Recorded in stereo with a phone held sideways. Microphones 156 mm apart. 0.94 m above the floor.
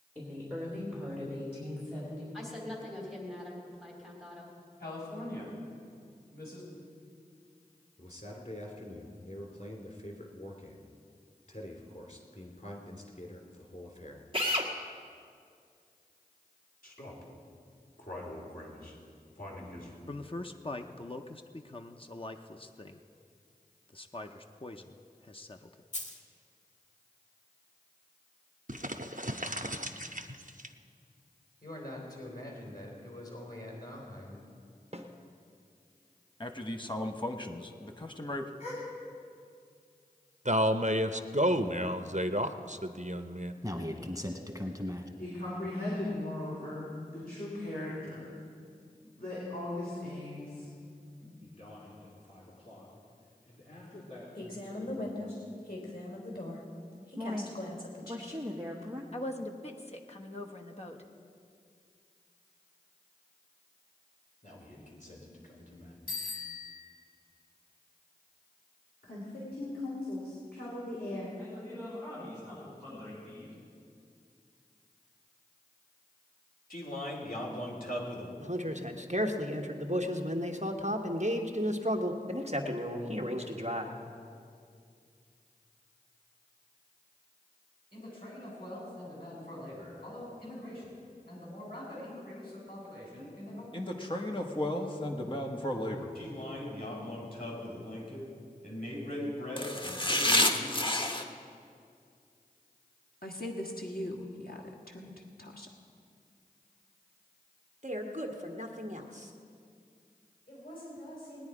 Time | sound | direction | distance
0.1 | a woman speaking | 10° left (ahead or behind) | 3 m
2.3 | a woman speaking | centre (ahead or behind) | 3.5 m
4.8 | a woman speaking | 85° left | 5.5 m
8.0 | a man speaking | 55° left (ahead or behind) | 2.5 m
14.3 | a drill | 35° right (ahead or behind) | 1.4 m
16.8 | a man speaking | 70° left (ahead or behind) | 3.5 m
20.1 | a man speaking | 35° left (ahead or behind) | 0.5 m
25.9 | a dropped coin | 50° left (ahead or behind) | 1.2 m
28.7 | crumpling | 60° right (ahead or behind) | 0.6 m
31.6 | a man speaking | 80° left | 3.5 m
34.9 | a snare drum | 40° right (ahead or behind) | 1.0 m
36.4 | a man speaking | 30° left (ahead or behind) | 1.0 m
38.6 | a gasp | 45° left (ahead or behind) | 5 m
40.5 | a man speaking | 50° right (ahead or behind) | 0.6 m
43.6 | a man speaking | 20° right (ahead or behind) | 1.0 m
45.2 | a woman speaking | 75° left (ahead or behind) | 3.5 m
51.4 | a man speaking | 45° left (ahead or behind) | 2 m
54.4 | a woman speaking | 75° left (ahead or behind) | 4 m
57.2 | a woman speaking | 20° right (ahead or behind) | 1.0 m
59.1 | a woman speaking | 45° left (ahead or behind) | 1.1 m
64.4 | a man speaking | 50° left (ahead or behind) | 4 m
66.1 | a bicycle bell | 65° left (ahead or behind) | 4 m
69.0 | a woman speaking | 80° left | 3 m
71.4 | a man speaking | 20° left (ahead or behind) | 6 m
76.7 | a man speaking | 65° left (ahead or behind) | 2.5 m
78.4 | a man speaking | 50° right (ahead or behind) | 1.1 m
82.3 | a man speaking | 45° right (ahead or behind) | 1.3 m
87.9 | a man speaking | 80° left | 6.5 m
93.7 | a man speaking | 35° left (ahead or behind) | 1.4 m
96.2 | a man speaking | 70° left (ahead or behind) | 5.5 m
99.6 | chopping | 30° left (ahead or behind) | 0.9 m
103.2 | a woman speaking | 75° left (ahead or behind) | 1.4 m
107.8 | a woman speaking | 50° right (ahead or behind) | 1.4 m
110.5 | a woman speaking | 80° left | 5 m